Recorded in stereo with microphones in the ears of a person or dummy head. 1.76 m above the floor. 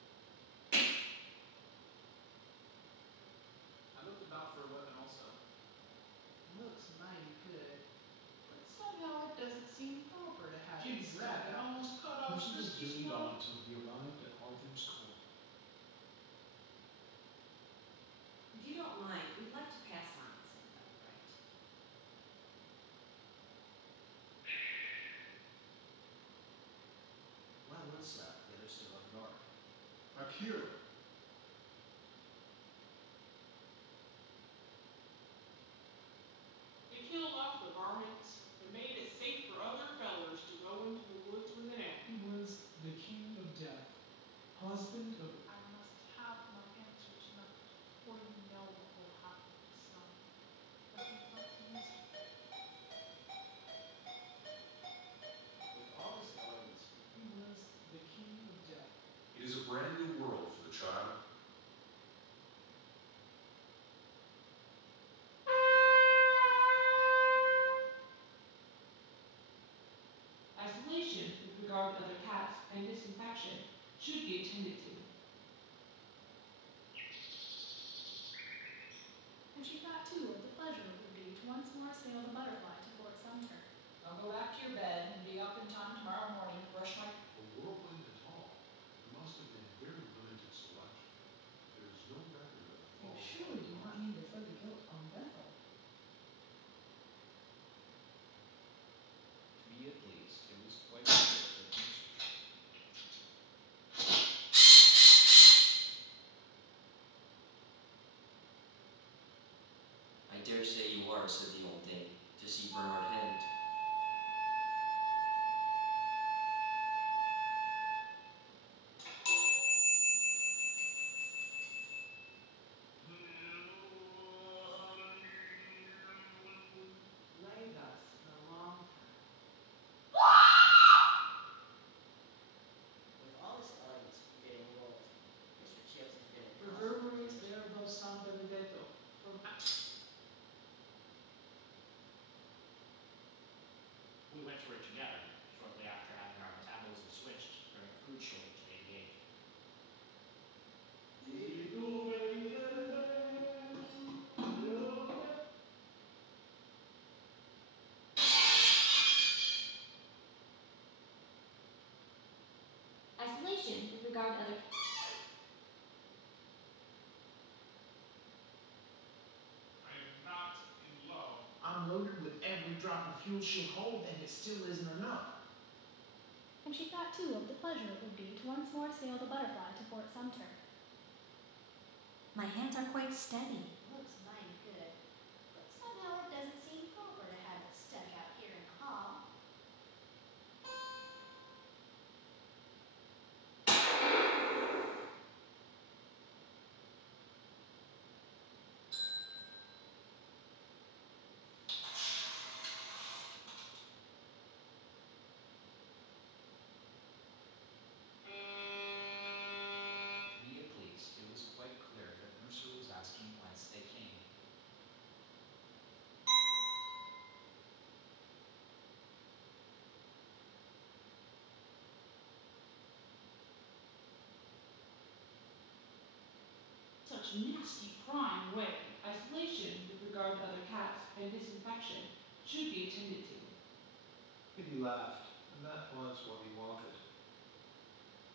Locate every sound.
0.7 s hammering: 45° right (ahead or behind), 1.2 m
4.0 s a man speaking: 55° right (ahead or behind), 1.4 m
6.5 s a woman speaking: 55° right (ahead or behind), 1.8 m
10.8 s a woman speaking: 60° right (ahead or behind), 1.4 m
12.3 s a man speaking: 20° right (ahead or behind), 1.1 m
18.5 s a woman speaking: 25° right (ahead or behind), 0.8 m
24.4 s breathing: 45° left (ahead or behind), 0.6 m
27.7 s a man speaking: 15° right (ahead or behind), 0.6 m
30.1 s a man speaking: 75° right (ahead or behind), 1.6 m
36.9 s a woman speaking: 65° right (ahead or behind), 1.5 m
42.1 s a woman speaking: 25° right (ahead or behind), 1.2 m
45.5 s a woman speaking: 50° right (ahead or behind), 0.8 m
51.0 s a ringtone: 45° right (ahead or behind), 1.8 m
55.7 s a man speaking: 5° right (ahead or behind), 0.9 m
57.1 s a woman speaking: 15° left (ahead or behind), 1.0 m
59.3 s a man speaking: 50° right (ahead or behind), 1.8 m
65.5 s a trumpet: 50° left (ahead or behind), 0.7 m
70.6 s a woman speaking: 50° right (ahead or behind), 0.9 m
76.9 s a bird: 40° left (ahead or behind), 0.9 m
79.5 s a woman speaking: 45° right (ahead or behind), 0.7 m
84.0 s a woman speaking: 45° right (ahead or behind), 1.5 m
87.2 s a man speaking: 55° right (ahead or behind), 1.3 m
93.0 s a woman speaking: 5° left (ahead or behind), 1.0 m
99.6 s a man speaking: 15° right (ahead or behind), 0.5 m
101.0 s tape being pulled: 45° right (ahead or behind), 1.2 m
104.5 s a drill: 45° right (ahead or behind), 1.9 m
110.3 s a man speaking: 75° right (ahead or behind), 1.3 m
112.7 s a flute: 65° right (ahead or behind), 1.1 m
119.0 s a chime: 60° left (ahead or behind), 0.9 m
123.0 s singing: 50° left (ahead or behind), 0.7 m
126.7 s a woman speaking: 50° right (ahead or behind), 1.5 m
130.1 s a scream: 60° right (ahead or behind), 1.3 m
133.2 s a man speaking: 70° right (ahead or behind), 1.4 m
136.6 s a woman speaking: 55° right (ahead or behind), 1.0 m
139.6 s scissors: 65° right (ahead or behind), 1.6 m
144.3 s a man speaking: 70° right (ahead or behind), 1.6 m
151.2 s laughter: 20° right (ahead or behind), 0.7 m
154.4 s a snare drum: 30° right (ahead or behind), 0.8 m
158.2 s breaking glass: 45° right (ahead or behind), 1.2 m
163.2 s a woman speaking: 30° left (ahead or behind), 0.7 m
164.7 s a cupboard door: 35° left (ahead or behind), 0.9 m
169.8 s a man speaking: 45° right (ahead or behind), 1.5 m
171.6 s a man speaking: 60° right (ahead or behind), 1.7 m
176.7 s a woman speaking: 5° left (ahead or behind), 0.5 m
182.3 s a woman speaking: 75° right (ahead or behind), 0.5 m
183.8 s a woman speaking: 70° right (ahead or behind), 0.9 m
190.6 s a guitar: 25° right (ahead or behind), 0.9 m
193.7 s a gunshot: 30° left (ahead or behind), 1.4 m
198.9 s a bell: 60° right (ahead or behind), 1.7 m
201.4 s a camera shutter: 50° right (ahead or behind), 1.6 m
208.2 s a violin: 35° left (ahead or behind), 1.1 m
210.3 s a man speaking: 60° right (ahead or behind), 1.2 m
216.3 s a clink: 60° right (ahead or behind), 1.7 m
227.1 s a woman speaking: 20° left (ahead or behind), 0.6 m
229.0 s a woman speaking: 35° right (ahead or behind), 0.7 m
234.6 s a man speaking: 70° right (ahead or behind), 1.8 m